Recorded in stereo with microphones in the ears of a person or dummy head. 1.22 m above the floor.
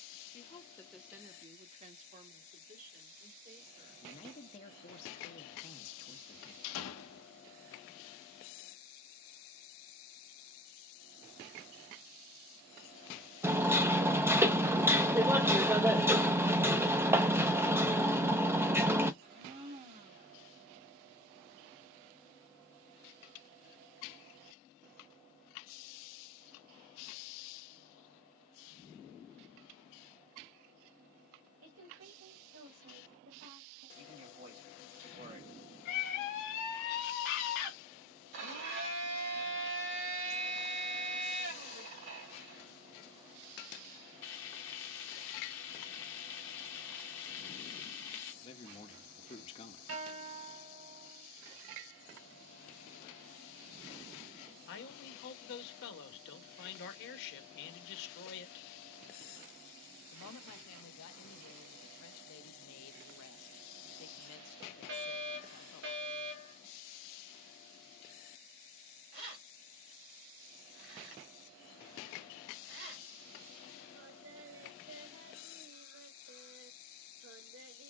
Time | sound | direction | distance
0.3 | a woman speaking | 35° left (ahead or behind) | 0.6 m
4.0 | a man speaking | 30° left (ahead or behind) | 0.7 m
6.6 | a door slam | 80° left | 0.8 m
13.4 | hammering | 15° right (ahead or behind) | 0.5 m
19.2 | a blender | 35° right (ahead or behind) | 0.8 m
31.6 | a woman speaking | 80° right | 2 m
34.0 | a man speaking | 80° right | 2.5 m
35.9 | a scream | 65° left (ahead or behind) | 2 m
38.3 | a blender | 70° right (ahead or behind) | 2.5 m
44.2 | frying | 10° left (ahead or behind) | 0.7 m
48.4 | a man speaking | 25° left (ahead or behind) | 0.7 m
49.9 | a guitar | 80° right | 3 m
54.7 | a man speaking | 60° left (ahead or behind) | 1.2 m
60.1 | a woman speaking | 80° left | 0.7 m
64.9 | a fire alarm | 70° right (ahead or behind) | 3 m
69.1 | keys jangling | 65° right (ahead or behind) | 1.1 m
73.9 | singing | 85° right | 1.5 m